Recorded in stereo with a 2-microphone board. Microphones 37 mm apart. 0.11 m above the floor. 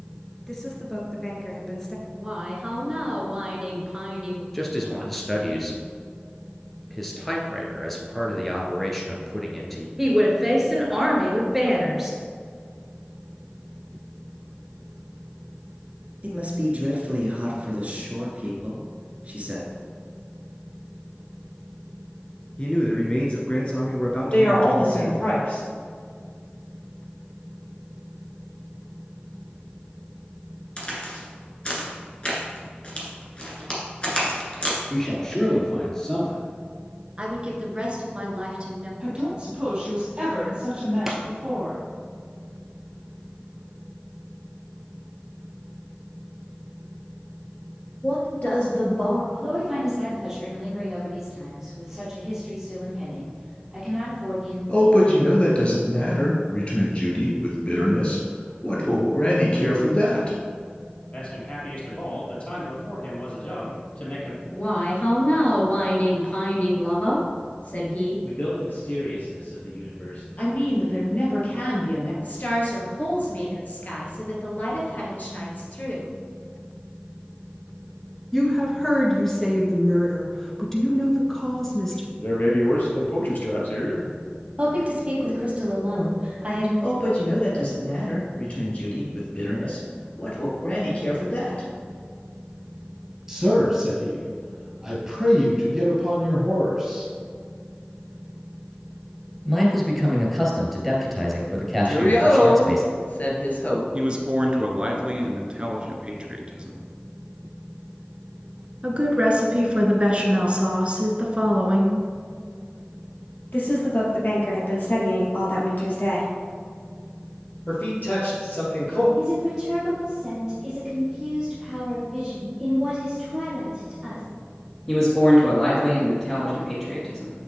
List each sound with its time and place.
0.5 s a woman speaking: 10° left (ahead or behind), 1.7 m
2.1 s a woman speaking: 20° right (ahead or behind), 1.6 m
4.5 s a man speaking: 5° left (ahead or behind), 1.5 m
10.0 s a woman speaking: 5° right (ahead or behind), 1.8 m
16.2 s a man speaking: 35° right (ahead or behind), 1.8 m
22.6 s a man speaking: 30° left (ahead or behind), 1.3 m
24.3 s a woman speaking: 60° left (ahead or behind), 2.5 m
30.8 s a crack: 30° left (ahead or behind), 1.9 m
34.9 s a man speaking: 15° left (ahead or behind), 2.0 m
37.2 s a woman speaking: 25° right (ahead or behind), 1.6 m
39.0 s a woman speaking: 30° right (ahead or behind), 3 m
41.0 s a pop: 10° right (ahead or behind), 1.4 m
48.0 s a woman speaking: 50° left (ahead or behind), 2.5 m
49.3 s a woman speaking: 10° right (ahead or behind), 3 m
54.7 s a man speaking: 30° left (ahead or behind), 1.7 m
61.1 s a man speaking: 40° left (ahead or behind), 3 m
64.4 s a woman speaking: 45° left (ahead or behind), 2 m
68.2 s a man speaking: 55° left (ahead or behind), 1.9 m
70.4 s a woman speaking: 45° left (ahead or behind), 2.5 m
72.2 s a woman speaking: 50° left (ahead or behind), 2 m
78.3 s a woman speaking: 10° left (ahead or behind), 1.5 m
82.2 s a man speaking: 55° left (ahead or behind), 2.5 m
84.6 s a woman speaking: 35° right (ahead or behind), 2.5 m
86.8 s a man speaking: 35° left (ahead or behind), 2.5 m
93.3 s a man speaking: 10° right (ahead or behind), 1.9 m
99.5 s a man speaking: 5° left (ahead or behind), 2 m
101.8 s a woman speaking: 50° left (ahead or behind), 1.7 m
103.9 s a man speaking: 25° right (ahead or behind), 1.2 m
108.8 s a woman speaking: 30° right (ahead or behind), 1.3 m
113.5 s a woman speaking: 60° left (ahead or behind), 2.5 m
117.7 s a man speaking: 55° left (ahead or behind), 3 m
119.2 s a woman speaking: centre (ahead or behind), 2.5 m
124.9 s a man speaking: 20° left (ahead or behind), 2 m